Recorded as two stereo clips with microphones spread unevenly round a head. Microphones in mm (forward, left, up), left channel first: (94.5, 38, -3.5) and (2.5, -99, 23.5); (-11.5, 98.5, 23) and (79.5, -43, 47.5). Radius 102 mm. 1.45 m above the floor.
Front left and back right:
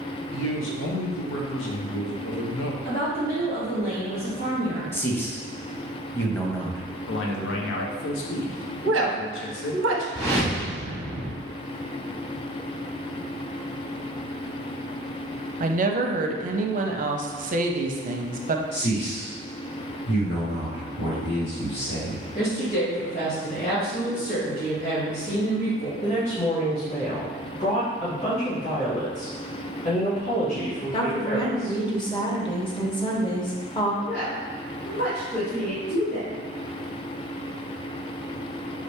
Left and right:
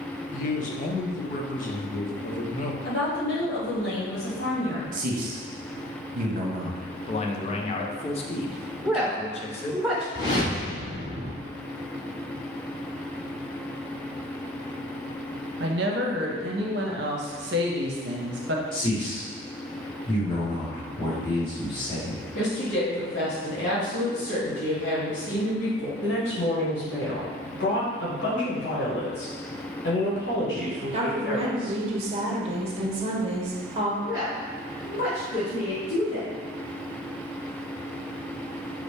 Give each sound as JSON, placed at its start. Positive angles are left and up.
{"t": 0.3, "sound": "a man speaking", "azimuth_deg": 80, "distance_m": 0.8}
{"t": 2.9, "sound": "a woman speaking", "azimuth_deg": 110, "distance_m": 2.0}
{"t": 4.9, "sound": "a man speaking", "azimuth_deg": -25, "distance_m": 1.1}
{"t": 7.1, "sound": "a man speaking", "azimuth_deg": 65, "distance_m": 0.8}
{"t": 8.8, "sound": "a woman speaking", "azimuth_deg": -145, "distance_m": 0.9}
{"t": 10.2, "sound": "a whoosh", "azimuth_deg": 170, "distance_m": 1.2}
{"t": 15.6, "sound": "a woman speaking", "azimuth_deg": -90, "distance_m": 0.6}
{"t": 18.7, "sound": "a man speaking", "azimuth_deg": 60, "distance_m": 1.9}
{"t": 22.4, "sound": "a woman speaking", "azimuth_deg": 115, "distance_m": 1.9}
{"t": 26.0, "sound": "a woman speaking", "azimuth_deg": 115, "distance_m": 1.6}
{"t": 30.9, "sound": "a woman speaking", "azimuth_deg": -10, "distance_m": 1.1}
{"t": 34.0, "sound": "a woman speaking", "azimuth_deg": 90, "distance_m": 1.8}